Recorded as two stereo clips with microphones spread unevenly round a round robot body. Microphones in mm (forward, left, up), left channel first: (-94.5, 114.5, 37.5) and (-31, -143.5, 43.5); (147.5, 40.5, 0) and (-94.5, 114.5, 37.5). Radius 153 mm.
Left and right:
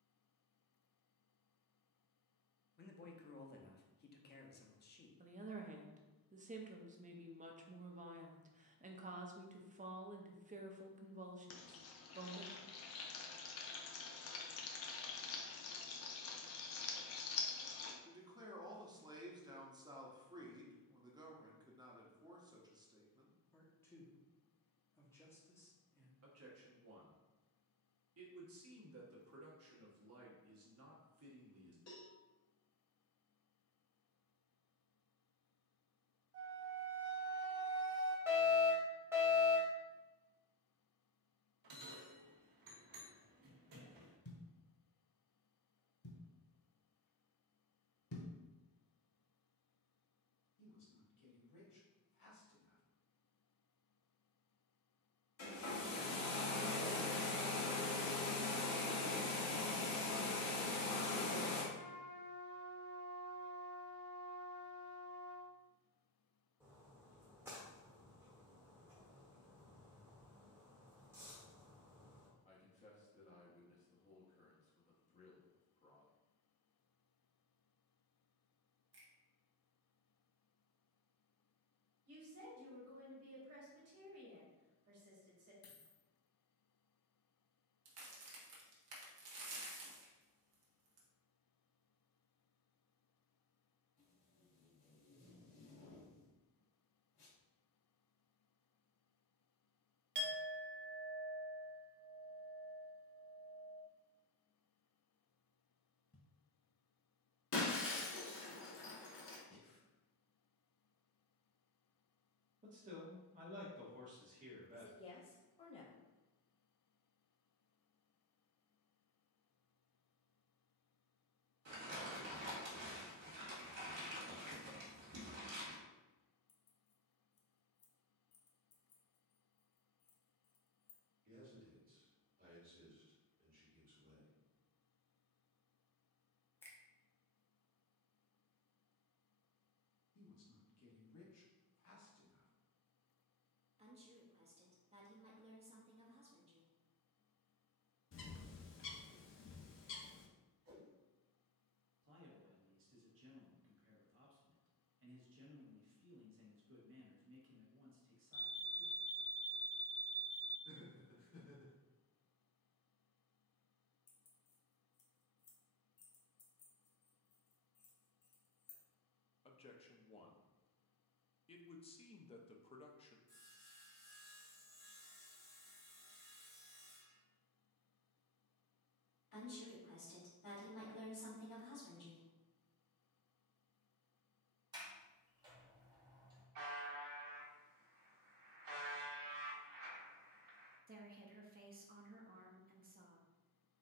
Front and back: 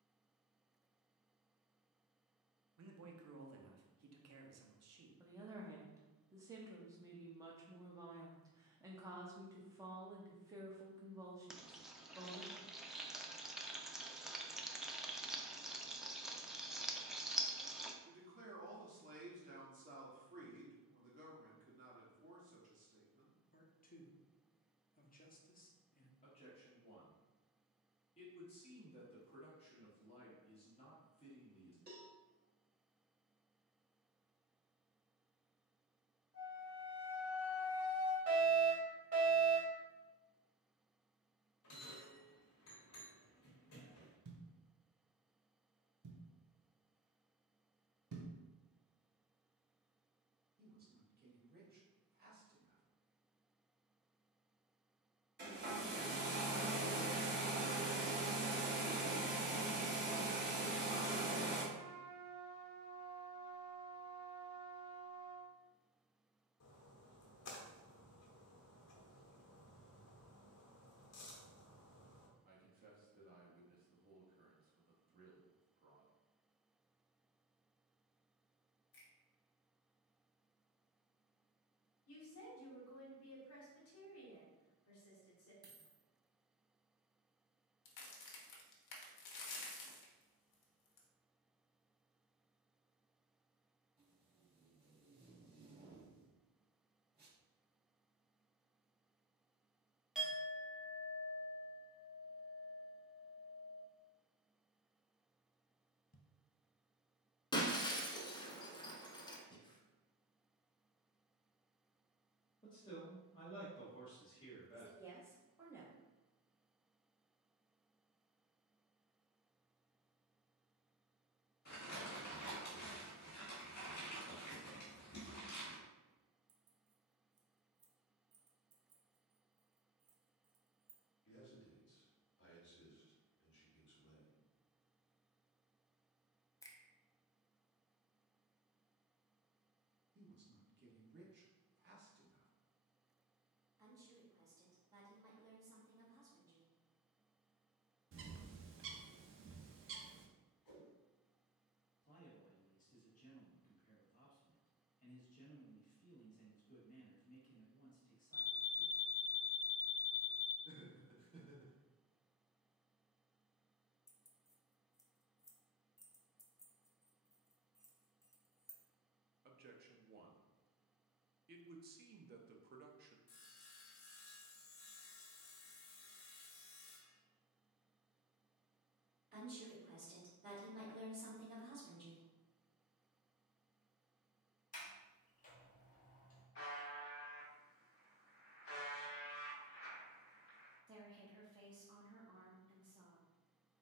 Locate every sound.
2.8 s a man speaking: 150° left, 0.8 m
5.2 s a woman speaking: 115° right, 0.6 m
11.5 s frying: 70° left, 0.6 m
18.1 s a man speaking: 145° right, 1.0 m
23.5 s a man speaking: 25° left, 0.9 m
26.2 s a man speaking: 70° right, 1.3 m
31.9 s a cowbell: 105° left, 1.7 m
36.3 s a flute: 120° right, 0.9 m
38.3 s a fire alarm: 155° right, 1.6 m
41.6 s a bell: 60° right, 1.1 m
44.2 s a thud: 145° left, 1.5 m
50.6 s a woman speaking: 105° left, 1.9 m
55.4 s a hair dryer: 115° left, 1.7 m
61.7 s a trumpet: 95° left, 1.9 m
66.6 s a splash: 10° left, 1.0 m
72.5 s a man speaking: 130° left, 1.2 m
78.9 s a finger snap: 40° right, 1.1 m
82.1 s a woman speaking: 40° right, 1.6 m
85.6 s a dropped coin: 90° left, 1.8 m
87.8 s a crack: 30° right, 0.8 m
94.0 s tape being pulled: 110° left, 2 m
100.2 s a clink: 100° right, 0.7 m
106.1 s a thud: 45° left, 0.6 m
107.5 s breaking glass: 60° left, 0.7 m
109.5 s breathing: 60° left, 0.8 m
112.6 s a man speaking: 45° right, 1.1 m
114.7 s a woman speaking: 75° left, 0.8 m
121.7 s crumpling: 55° right, 1.7 m
126.5 s keys jangling: 120° left, 0.8 m
131.2 s a man speaking: 25° right, 1.7 m
136.6 s a finger snap: 30° left, 0.5 m
140.2 s a woman speaking: 110° left, 1.0 m
143.8 s a woman speaking: 115° right, 0.9 m
148.1 s a bird: 125° left, 0.8 m
150.7 s a whoosh: 30° right, 1.8 m
152.0 s a man speaking: 55° right, 1.2 m
158.3 s an alarm: 60° left, 0.8 m
160.7 s laughter: 90° left, 1.1 m
164.1 s keys jangling: 55° left, 0.9 m
169.4 s a man speaking: 140° left, 0.6 m
173.3 s sawing: 25° left, 0.7 m
179.3 s a woman speaking: 105° left, 2 m
184.7 s a sliding door: 10° right, 1.0 m
186.6 s a buzzer: 60° right, 1.3 m
190.9 s a woman speaking: 120° right, 0.7 m